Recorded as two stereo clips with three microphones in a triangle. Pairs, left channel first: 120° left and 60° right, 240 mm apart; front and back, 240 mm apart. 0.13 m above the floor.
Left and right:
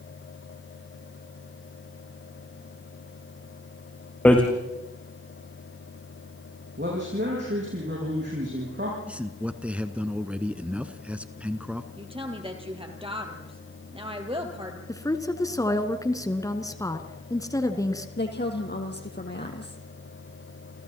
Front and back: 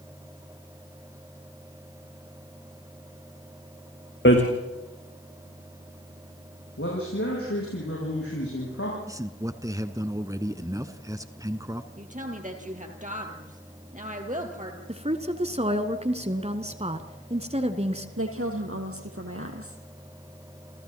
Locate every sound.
4.2 s hammering: 35° left, 4.5 m
6.8 s a man speaking: 20° right, 6.5 m
9.1 s a man speaking: 135° right, 1.1 m
12.0 s a woman speaking: 125° right, 3.5 m
14.9 s a woman speaking: 175° left, 1.4 m
18.2 s a woman speaking: 160° left, 3.5 m